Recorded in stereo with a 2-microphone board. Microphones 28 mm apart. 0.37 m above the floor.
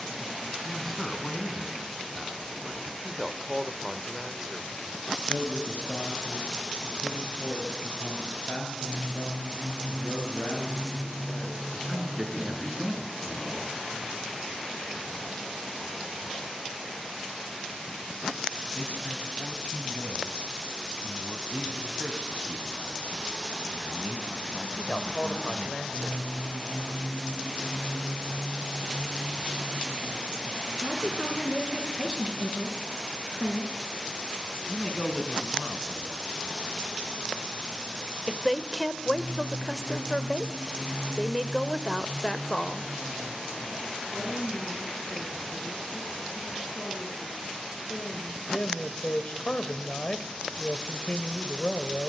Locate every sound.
0.6 s a man speaking: 5° left (ahead or behind), 4 m; by 2.9 s 10° right (ahead or behind), 4.5 m
3.0 s a woman speaking: 10° right (ahead or behind), 1.1 m
5.3 s a man speaking: 80° left, 7 m
11.9 s a man speaking: 5° right (ahead or behind), 5.5 m
18.8 s a man speaking: 65° left (ahead or behind), 2 m
21.5 s a man speaking: 65° right (ahead or behind), 2.5 m
24.8 s a woman speaking: 40° left (ahead or behind), 1.7 m
30.8 s a woman speaking: 40° right (ahead or behind), 4.5 m
34.7 s a man speaking: 40° left (ahead or behind), 3 m
38.3 s a woman speaking: 5° left (ahead or behind), 1.0 m
44.1 s a woman speaking: 50° left (ahead or behind), 4.5 m
48.5 s a man speaking: 45° left (ahead or behind), 1.4 m